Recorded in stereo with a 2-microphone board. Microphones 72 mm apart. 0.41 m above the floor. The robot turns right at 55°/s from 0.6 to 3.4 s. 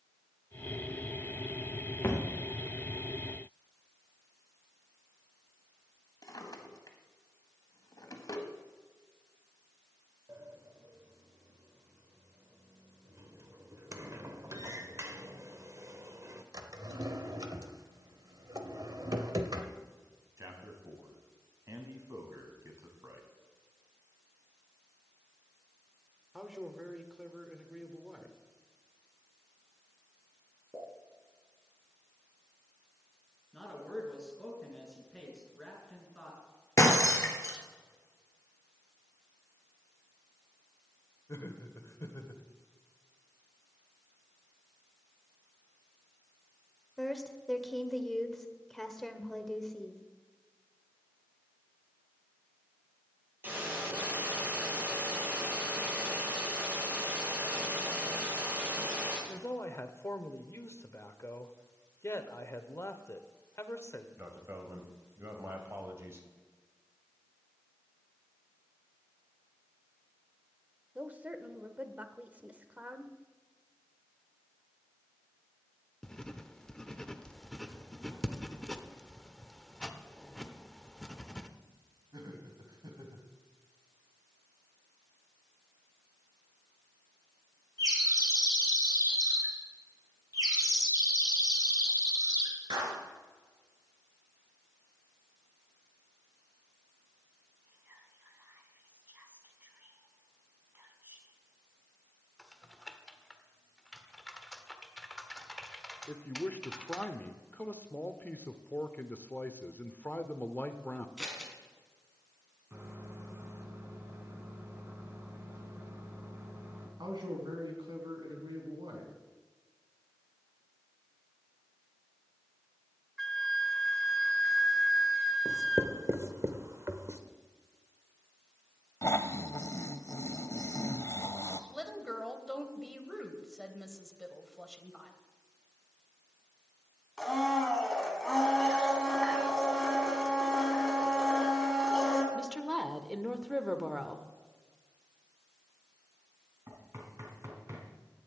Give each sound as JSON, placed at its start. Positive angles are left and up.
{"t": 2.0, "sound": "a thud", "side_deg": 40, "distance_m": 3.0}
{"t": 6.2, "sound": "a drawer", "side_deg": 55, "distance_m": 1.6}
{"t": 10.3, "sound": "a sliding door", "side_deg": -40, "distance_m": 1.2}
{"t": 16.5, "sound": "a drawer", "side_deg": -60, "distance_m": 1.0}
{"t": 20.4, "sound": "a man speaking", "side_deg": -40, "distance_m": 2.5}
{"t": 26.3, "sound": "a man speaking", "side_deg": -10, "distance_m": 1.5}
{"t": 30.7, "sound": "a pop", "side_deg": -45, "distance_m": 3.5}
{"t": 33.5, "sound": "a man speaking", "side_deg": 5, "distance_m": 5.0}
{"t": 36.8, "sound": "breaking glass", "side_deg": 35, "distance_m": 3.0}
{"t": 41.3, "sound": "laughter", "side_deg": 40, "distance_m": 1.3}
{"t": 47.0, "sound": "a woman speaking", "side_deg": 5, "distance_m": 1.3}
{"t": 53.4, "sound": "a hiss", "side_deg": -25, "distance_m": 5.0}
{"t": 59.3, "sound": "a man speaking", "side_deg": 35, "distance_m": 0.9}
{"t": 64.2, "sound": "a man speaking", "side_deg": -35, "distance_m": 2.5}
{"t": 71.0, "sound": "a woman speaking", "side_deg": -20, "distance_m": 1.0}
{"t": 76.0, "sound": "writing", "side_deg": 10, "distance_m": 0.8}
{"t": 82.1, "sound": "laughter", "side_deg": -65, "distance_m": 2.5}
{"t": 87.8, "sound": "a bird", "side_deg": -65, "distance_m": 3.0}
{"t": 92.7, "sound": "a clap", "side_deg": -80, "distance_m": 5.0}
{"t": 97.7, "sound": "whispering", "side_deg": -25, "distance_m": 3.0}
{"t": 102.4, "sound": "typing on a keyboard", "side_deg": 5, "distance_m": 1.3}
{"t": 106.1, "sound": "a man speaking", "side_deg": 20, "distance_m": 0.8}
{"t": 111.2, "sound": "scissors", "side_deg": 0, "distance_m": 3.5}
{"t": 112.7, "sound": "a microwave", "side_deg": -35, "distance_m": 3.0}
{"t": 117.0, "sound": "a man speaking", "side_deg": -70, "distance_m": 4.0}
{"t": 123.2, "sound": "a flute", "side_deg": 5, "distance_m": 1.8}
{"t": 125.5, "sound": "writing", "side_deg": -40, "distance_m": 1.0}
{"t": 129.0, "sound": "snoring", "side_deg": 40, "distance_m": 0.9}
{"t": 131.7, "sound": "a woman speaking", "side_deg": 0, "distance_m": 1.9}
{"t": 137.2, "sound": "a blender", "side_deg": 5, "distance_m": 3.0}
{"t": 142.3, "sound": "a woman speaking", "side_deg": -5, "distance_m": 1.0}
{"t": 146.7, "sound": "knocking", "side_deg": -40, "distance_m": 3.0}